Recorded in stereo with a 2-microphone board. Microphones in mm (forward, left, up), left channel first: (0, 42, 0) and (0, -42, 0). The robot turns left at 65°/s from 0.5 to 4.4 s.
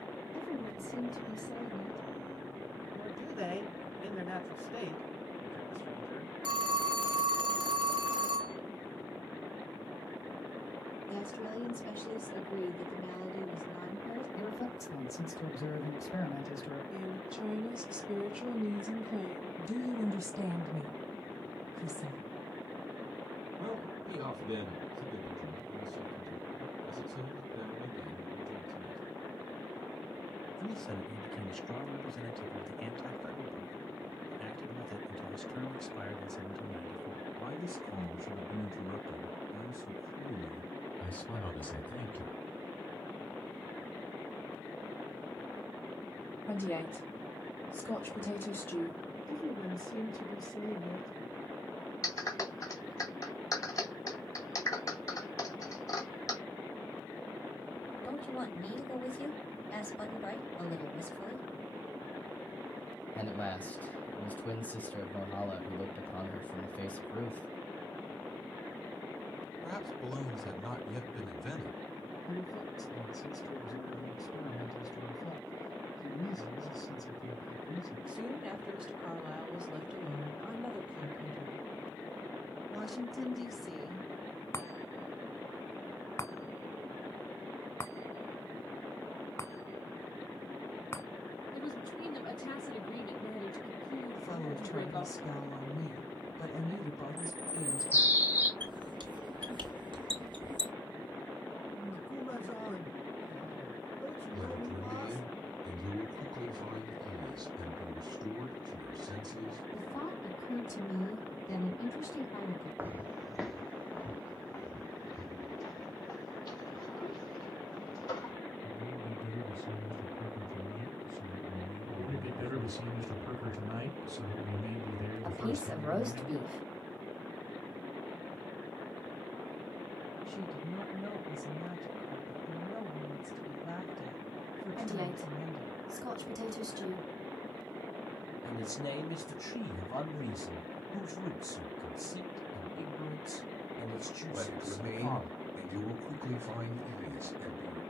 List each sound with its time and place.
0.3 s a woman speaking: 165° left, 1.8 m; by 2.0 s 70° left, 1.8 m
2.9 s a man speaking: 120° right, 3.5 m; by 6.3 s 145° left, 3.5 m
6.4 s a phone ringing: 65° right (ahead or behind), 1.9 m
11.1 s a woman speaking: 30° left (ahead or behind), 2.5 m
14.4 s a man speaking: 35° left (ahead or behind), 2.5 m
16.9 s a woman speaking: 10° right (ahead or behind), 1.1 m
19.6 s a woman speaking: 35° right (ahead or behind), 2 m
23.6 s a man speaking: 45° right (ahead or behind), 1.8 m
30.6 s a man speaking: 5° left (ahead or behind), 1.0 m
37.4 s a man speaking: 40° left (ahead or behind), 3.5 m
41.0 s a man speaking: 20° left (ahead or behind), 2 m
46.5 s a woman speaking: 25° left (ahead or behind), 1.0 m
49.3 s a woman speaking: 45° left (ahead or behind), 3.5 m
52.0 s a clap: 40° left (ahead or behind), 1.8 m
58.0 s a woman speaking: 20° left (ahead or behind), 2 m
63.1 s a man speaking: 20° left (ahead or behind), 1.3 m
69.6 s a man speaking: 5° left (ahead or behind), 1.5 m
72.3 s a man speaking: 45° left (ahead or behind), 2.5 m
78.1 s a woman speaking: 10° right (ahead or behind), 1.1 m
82.7 s a woman speaking: centre (ahead or behind), 1.1 m
84.5 s a chime: 35° left (ahead or behind), 0.7 m
91.5 s a woman speaking: 50° left (ahead or behind), 3 m
94.2 s a woman speaking: 40° left (ahead or behind), 1.9 m
97.2 s a bird: 20° right (ahead or behind), 1.7 m
98.6 s a squeak: 65° right (ahead or behind), 1.2 m
101.7 s a man speaking: 25° left (ahead or behind), 3 m
104.3 s a man speaking: 55° right (ahead or behind), 1.8 m
109.7 s a woman speaking: 35° left (ahead or behind), 2.5 m
112.8 s footsteps: 25° right (ahead or behind), 0.7 m; by 118.3 s 50° left (ahead or behind), 3.5 m
118.6 s a man speaking: 30° left (ahead or behind), 2.5 m
121.8 s a man speaking: 40° right (ahead or behind), 2 m
125.2 s a woman speaking: 10° right (ahead or behind), 1.1 m
130.3 s a woman speaking: centre (ahead or behind), 1.2 m
134.8 s a woman speaking: 45° right (ahead or behind), 1.9 m
138.4 s a man speaking: 40° left (ahead or behind), 2 m
144.3 s a man speaking: 30° right (ahead or behind), 1.4 m